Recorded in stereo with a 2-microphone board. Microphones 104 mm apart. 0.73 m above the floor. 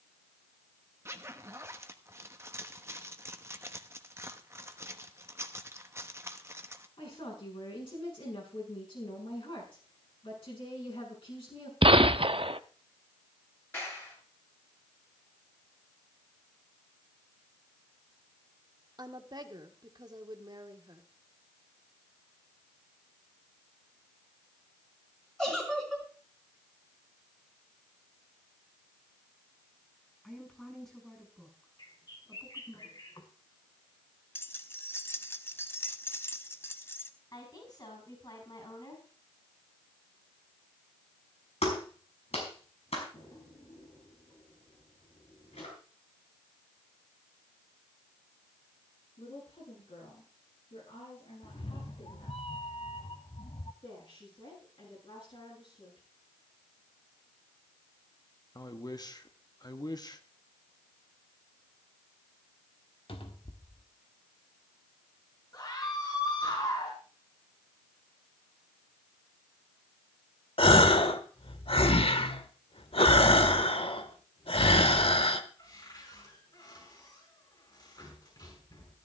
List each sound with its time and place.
1.1 s a zipper: 25° right (ahead or behind), 1.0 m
7.0 s a woman speaking: 60° left (ahead or behind), 7 m
11.8 s a gunshot: 60° right (ahead or behind), 0.6 m
13.7 s a clap: 20° left (ahead or behind), 9.5 m
19.0 s a woman speaking: 45° right (ahead or behind), 1.6 m
25.4 s a giggle: 5° left (ahead or behind), 4 m
30.2 s a woman speaking: 5° left (ahead or behind), 6.5 m
31.8 s a bird: 45° left (ahead or behind), 1.9 m
34.4 s keys jangling: 25° left (ahead or behind), 0.8 m
37.3 s a woman speaking: 40° left (ahead or behind), 6.5 m
41.6 s a clap: 80° left, 5.5 m
43.1 s a drawer: 90° left, 6.5 m
49.2 s a woman speaking: 75° left (ahead or behind), 10 m
51.4 s a cat meowing: 60° left (ahead or behind), 1.1 m
53.8 s a woman speaking: 60° left (ahead or behind), 9.5 m
58.5 s a man speaking: 40° left (ahead or behind), 1.2 m
63.1 s a cupboard door: 65° left (ahead or behind), 1.9 m
65.5 s a scream: 40° left (ahead or behind), 4.5 m
70.6 s a gasp: 65° left (ahead or behind), 1.1 m
75.6 s a cupboard door: 45° left (ahead or behind), 6 m